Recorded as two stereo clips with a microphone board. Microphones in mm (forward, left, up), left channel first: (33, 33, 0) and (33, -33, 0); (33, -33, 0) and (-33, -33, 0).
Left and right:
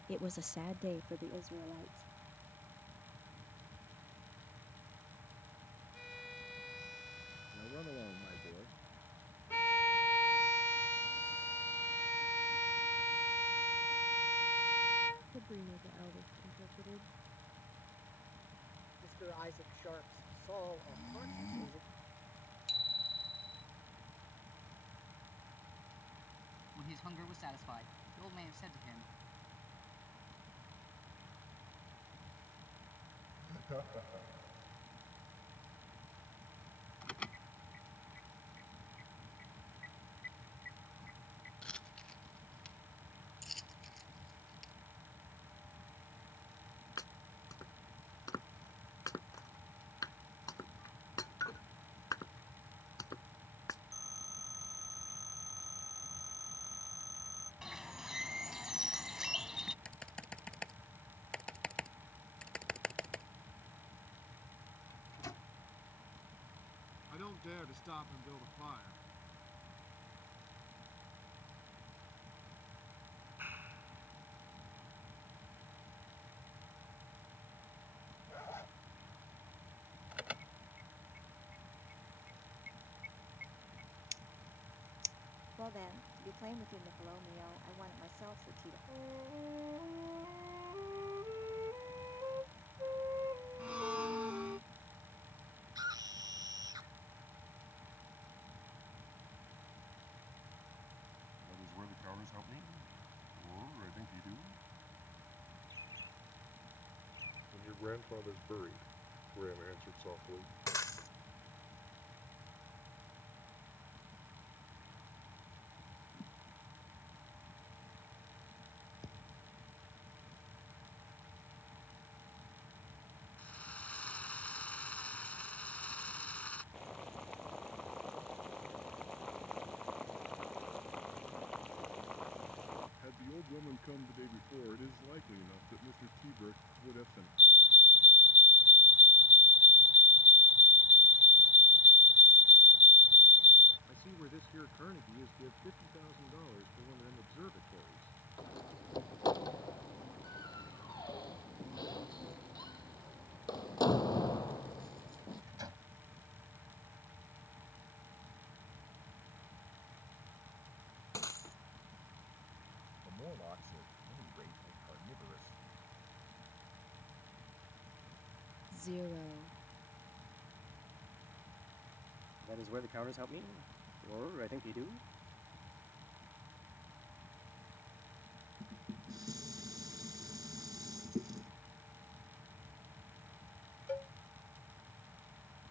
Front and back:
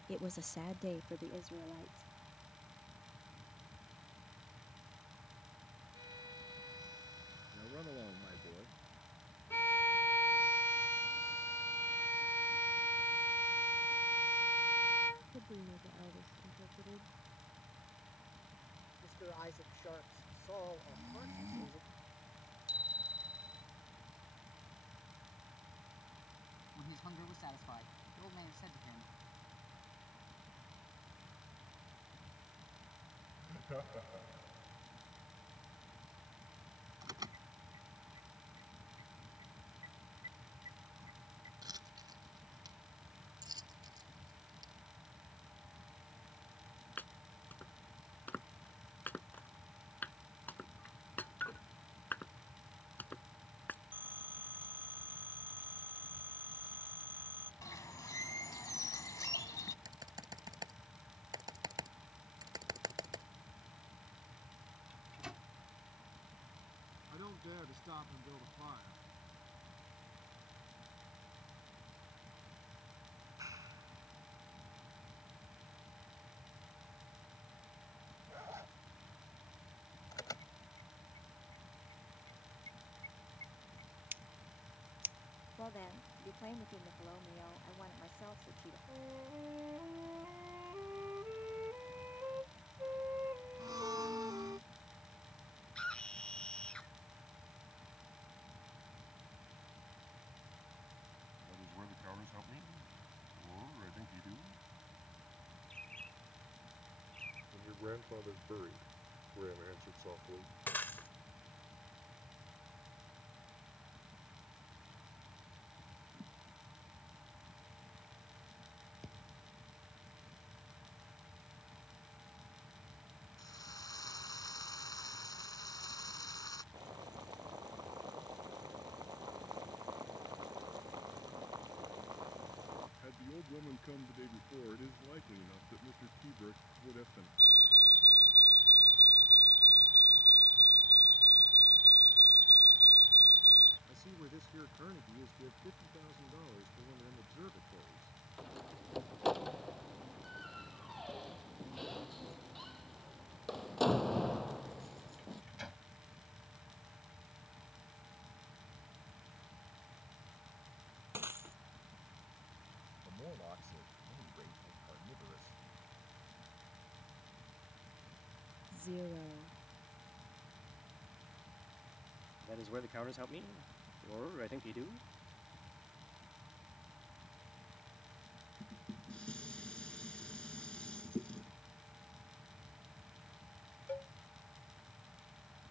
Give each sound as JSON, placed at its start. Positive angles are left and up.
{"t": 0.1, "sound": "a woman speaking", "azimuth_deg": 65}
{"t": 5.9, "sound": "a violin", "azimuth_deg": 180}
{"t": 7.5, "sound": "a man speaking", "azimuth_deg": 105}
{"t": 9.5, "sound": "a violin", "azimuth_deg": 45}
{"t": 15.3, "sound": "a woman speaking", "azimuth_deg": -155}
{"t": 19.0, "sound": "a man speaking", "azimuth_deg": 40}
{"t": 20.8, "sound": "snoring", "azimuth_deg": 135}
{"t": 22.7, "sound": "a bicycle bell", "azimuth_deg": -5}
{"t": 26.8, "sound": "a man speaking", "azimuth_deg": 5}
{"t": 33.4, "sound": "laughter", "azimuth_deg": -105}
{"t": 37.0, "sound": "an alarm", "azimuth_deg": 165}
{"t": 41.6, "sound": "a dropped coin", "azimuth_deg": 165}
{"t": 43.4, "sound": "a dropped coin", "azimuth_deg": 180}
{"t": 47.0, "sound": "chopping", "azimuth_deg": 65}
{"t": 53.9, "sound": "a phone ringing", "azimuth_deg": -120}
{"t": 57.6, "sound": "a bird", "azimuth_deg": -10}
{"t": 59.9, "sound": "typing on a keyboard", "azimuth_deg": 165}
{"t": 64.9, "sound": "a microwave", "azimuth_deg": 105}
{"t": 67.1, "sound": "a man speaking", "azimuth_deg": 180}
{"t": 73.1, "sound": "a clap", "azimuth_deg": -150}
{"t": 78.3, "sound": "a zipper", "azimuth_deg": 135}
{"t": 80.1, "sound": "an alarm", "azimuth_deg": -20}
{"t": 84.1, "sound": "scissors", "azimuth_deg": -120}
{"t": 85.6, "sound": "a woman speaking", "azimuth_deg": -50}
{"t": 88.9, "sound": "a flute", "azimuth_deg": -120}
{"t": 93.6, "sound": "a blender", "azimuth_deg": -160}
{"t": 95.8, "sound": "a scream", "azimuth_deg": -75}
{"t": 101.4, "sound": "a man speaking", "azimuth_deg": -125}
{"t": 105.7, "sound": "a bird", "azimuth_deg": -75}
{"t": 107.5, "sound": "a man speaking", "azimuth_deg": 155}
{"t": 110.7, "sound": "breaking glass", "azimuth_deg": 60}
{"t": 116.1, "sound": "a thud", "azimuth_deg": 120}
{"t": 119.0, "sound": "a thud", "azimuth_deg": 90}
{"t": 123.4, "sound": "a drill", "azimuth_deg": 20}
{"t": 126.7, "sound": "boiling", "azimuth_deg": 170}
{"t": 133.0, "sound": "a man speaking", "azimuth_deg": 50}
{"t": 137.4, "sound": "a fire alarm", "azimuth_deg": -35}
{"t": 143.9, "sound": "a man speaking", "azimuth_deg": 155}
{"t": 148.4, "sound": "a door slam", "azimuth_deg": 90}
{"t": 155.2, "sound": "a microwave", "azimuth_deg": -95}
{"t": 161.1, "sound": "breaking glass", "azimuth_deg": 125}
{"t": 163.0, "sound": "a man speaking", "azimuth_deg": -140}
{"t": 168.7, "sound": "a woman speaking", "azimuth_deg": 165}
{"t": 172.4, "sound": "a man speaking", "azimuth_deg": -85}
{"t": 178.6, "sound": "dishes clattering", "azimuth_deg": -75}
{"t": 183.9, "sound": "a cowbell", "azimuth_deg": 45}